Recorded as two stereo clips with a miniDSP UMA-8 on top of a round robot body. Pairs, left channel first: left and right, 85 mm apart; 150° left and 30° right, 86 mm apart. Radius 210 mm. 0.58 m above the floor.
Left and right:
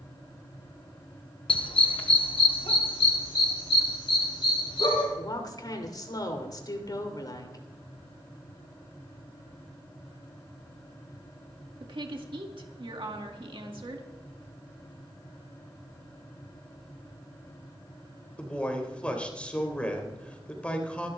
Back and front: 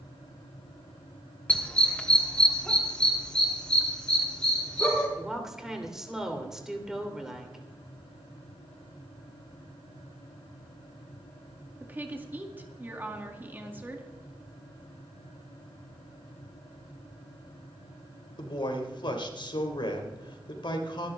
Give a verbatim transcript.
He walks kind of slow and stooped over like. The pig is eat, your honor, he answered. The boy flushed so red that by confidence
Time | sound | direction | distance
1.5 | a dog barking | 75° left | 1.0 m
5.2 | a woman speaking | 55° left | 3 m
11.8 | a woman speaking | 95° right | 2 m
18.4 | a man speaking | 165° left | 3.5 m